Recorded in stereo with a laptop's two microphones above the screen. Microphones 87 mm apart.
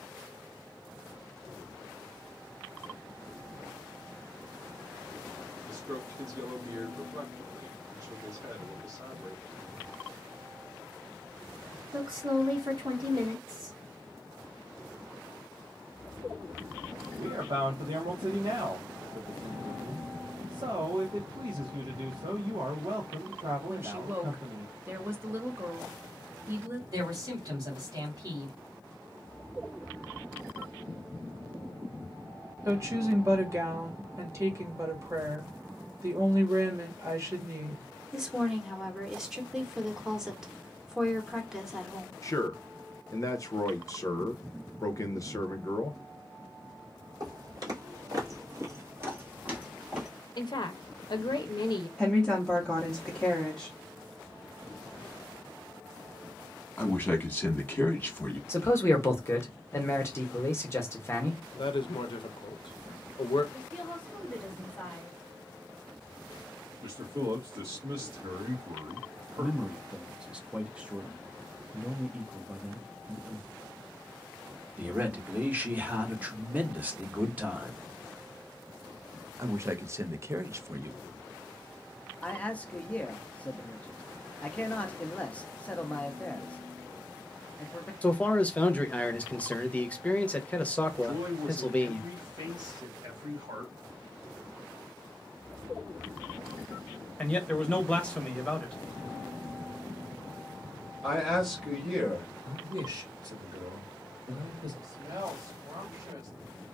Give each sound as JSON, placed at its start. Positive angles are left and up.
{"t": 5.7, "sound": "a man speaking", "side_deg": -45, "distance_m": 1.5}
{"t": 11.9, "sound": "a woman speaking", "side_deg": -70, "distance_m": 1.3}
{"t": 17.1, "sound": "a man speaking", "side_deg": -65, "distance_m": 0.6}
{"t": 23.7, "sound": "a woman speaking", "side_deg": -30, "distance_m": 0.7}
{"t": 26.9, "sound": "a man speaking", "side_deg": -55, "distance_m": 1.6}
{"t": 32.6, "sound": "a woman speaking", "side_deg": -35, "distance_m": 1.3}
{"t": 38.1, "sound": "a woman speaking", "side_deg": -5, "distance_m": 1.1}
{"t": 42.2, "sound": "a man speaking", "side_deg": 40, "distance_m": 0.6}
{"t": 47.2, "sound": "footsteps", "side_deg": -50, "distance_m": 1.7}
{"t": 50.4, "sound": "a woman speaking", "side_deg": 55, "distance_m": 0.6}
{"t": 52.0, "sound": "a woman speaking", "side_deg": 5, "distance_m": 0.7}
{"t": 56.8, "sound": "a man speaking", "side_deg": 20, "distance_m": 1.0}
{"t": 58.5, "sound": "a man speaking", "side_deg": 30, "distance_m": 0.7}
{"t": 61.6, "sound": "a woman speaking", "side_deg": 70, "distance_m": 0.5}
{"t": 63.5, "sound": "a woman speaking", "side_deg": 10, "distance_m": 1.0}
{"t": 66.8, "sound": "a man speaking", "side_deg": -65, "distance_m": 1.1}
{"t": 69.4, "sound": "a man speaking", "side_deg": -10, "distance_m": 0.5}
{"t": 74.8, "sound": "a man speaking", "side_deg": -20, "distance_m": 1.0}
{"t": 79.4, "sound": "a man speaking", "side_deg": -35, "distance_m": 0.5}
{"t": 82.2, "sound": "a man speaking", "side_deg": 15, "distance_m": 0.5}
{"t": 88.0, "sound": "a man speaking", "side_deg": 15, "distance_m": 0.7}
{"t": 91.0, "sound": "a man speaking", "side_deg": -55, "distance_m": 1.4}
{"t": 97.2, "sound": "a man speaking", "side_deg": 10, "distance_m": 0.9}
{"t": 101.0, "sound": "a man speaking", "side_deg": -5, "distance_m": 0.9}
{"t": 102.4, "sound": "a man speaking", "side_deg": -55, "distance_m": 1.4}
{"t": 104.8, "sound": "a woman speaking", "side_deg": -45, "distance_m": 1.4}